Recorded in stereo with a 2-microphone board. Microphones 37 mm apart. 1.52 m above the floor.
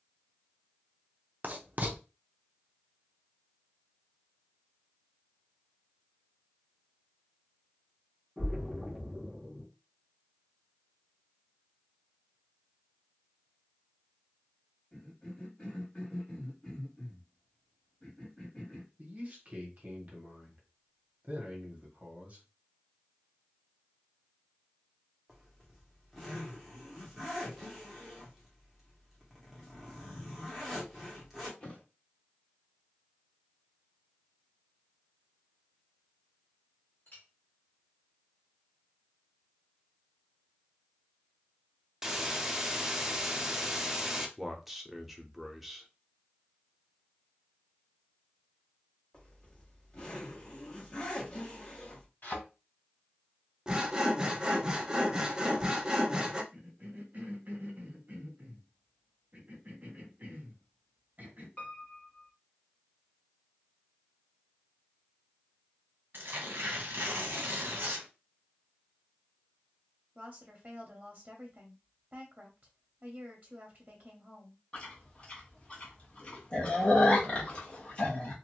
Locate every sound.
1.4 s writing: 50° right (ahead or behind), 0.5 m
8.4 s a splash: 10° right (ahead or behind), 1.2 m
14.9 s a cough: 15° left (ahead or behind), 1.5 m
19.0 s a man speaking: 40° right (ahead or behind), 1.2 m
25.3 s a zipper: 5° right (ahead or behind), 1.1 m
31.6 s a thud: 30° left (ahead or behind), 1.2 m
37.1 s a clink: 50° left (ahead or behind), 1.2 m
42.0 s a hiss: 10° right (ahead or behind), 0.5 m
44.4 s a man speaking: 5° right (ahead or behind), 0.7 m
49.1 s a zipper: 20° left (ahead or behind), 1.5 m
52.2 s a thud: 45° left (ahead or behind), 1.9 m
53.7 s sawing: 20° right (ahead or behind), 0.5 m
56.5 s a cough: 45° right (ahead or behind), 1.0 m
61.6 s a piano: 30° left (ahead or behind), 1.2 m
66.1 s tearing paper: 60° right (ahead or behind), 0.9 m
70.2 s a woman speaking: 35° right (ahead or behind), 0.7 m
74.7 s chewing: 30° left (ahead or behind), 0.9 m